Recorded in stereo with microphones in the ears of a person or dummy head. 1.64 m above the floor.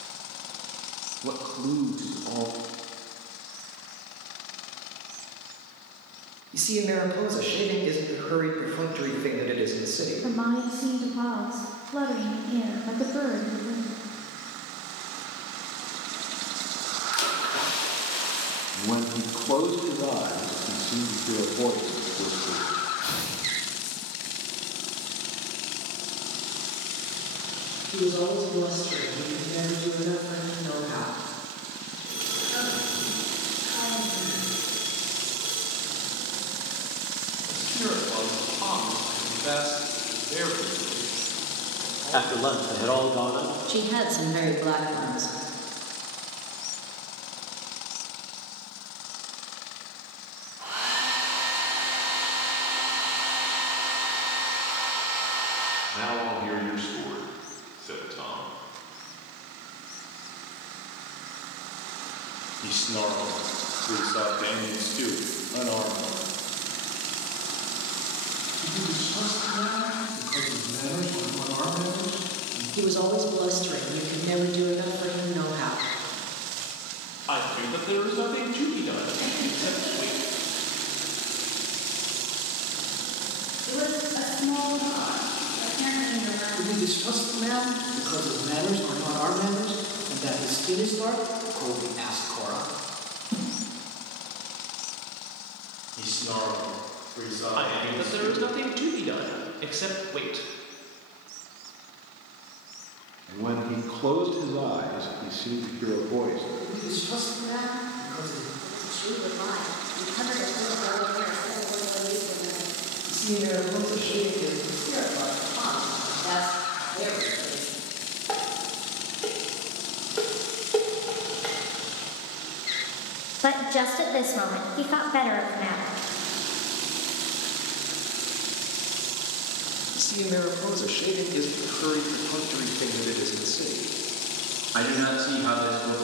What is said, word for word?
What clue to the ball? You see, in Mariposa, shaving isn't the hurried, perfunctory thing that it is in the city. The mind seemed to pause, fluttering in the air like a bird in the wind. When he closed his eyes, he seemed to hear a voice whisper. He was always blustering. He could never do enough for him to know how. After lunch, they had all gone up. She had some very black ones. Now I'll hear your story, said Tom. He snarled. We saw Damien Stew, unarmed. Did you discuss that? Because his manners were on our manners? He was always blustering. You could never do enough for him to know how. I fear that there is nothing to be done except wait. It was a small car. Apparently in the room. Did we discuss the man? Because his manners are not our manners? And that his skin is dark? Colby asked Cora. He snarled. I fear that there is nothing to be done except wait. And when he closed his eyes, he seemed to hear a voice. Did we discuss the man? Because it was true or lie. We covered it with a girl here. You see, there was a shade of the spirit like a pond. That's everything. But just at this moment, he thought better of the matter. See, in Mariposa, shaving isn't the hurried, perfunctory thing that it is in the city. I do not see how this will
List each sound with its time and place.
1.2 s a man speaking: 55° right (ahead or behind), 0.5 m
6.5 s a man speaking: 50° right (ahead or behind), 0.7 m
10.2 s a woman speaking: 10° right (ahead or behind), 0.6 m
17.1 s a splash: 60° left (ahead or behind), 0.9 m
18.7 s a man speaking: 25° left (ahead or behind), 0.6 m
23.0 s tearing paper: 65° left (ahead or behind), 1.9 m
27.9 s a woman speaking: 70° left (ahead or behind), 2.0 m
32.0 s a man speaking: 20° right (ahead or behind), 1.8 m
37.5 s a man speaking: 5° right (ahead or behind), 0.9 m
42.1 s a man speaking: 10° left (ahead or behind), 0.7 m
43.7 s a woman speaking: 70° right (ahead or behind), 0.9 m
50.6 s a hair dryer: 20° right (ahead or behind), 1.1 m
55.9 s a man speaking: 15° left (ahead or behind), 1.6 m
62.6 s a man speaking: 45° left (ahead or behind), 1.0 m
68.6 s a man speaking: 5° left (ahead or behind), 1.3 m
72.8 s a woman speaking: 50° right (ahead or behind), 1.0 m
77.3 s a woman speaking: 20° left (ahead or behind), 1.0 m
79.2 s a giggle: 65° left (ahead or behind), 2 m
83.7 s a woman speaking: 55° left (ahead or behind), 1.4 m
86.6 s a man speaking: 5° left (ahead or behind), 1.3 m
93.3 s a whoosh: 5° right (ahead or behind), 1.2 m
96.0 s a man speaking: 65° left (ahead or behind), 2.0 m
97.6 s a woman speaking: 45° right (ahead or behind), 0.8 m
103.3 s a man speaking: 30° right (ahead or behind), 0.8 m
106.6 s a man speaking: 35° left (ahead or behind), 2.5 m
108.6 s a woman speaking: 65° right (ahead or behind), 0.9 m
113.1 s a man speaking: 15° right (ahead or behind), 2 m
114.6 s a man speaking: 25° left (ahead or behind), 1.4 m
118.3 s dishes clattering: 10° left (ahead or behind), 1.0 m
123.4 s a woman speaking: 35° left (ahead or behind), 0.6 m
129.9 s a man speaking: 80° left, 0.7 m
134.7 s a man speaking: 75° right (ahead or behind), 0.9 m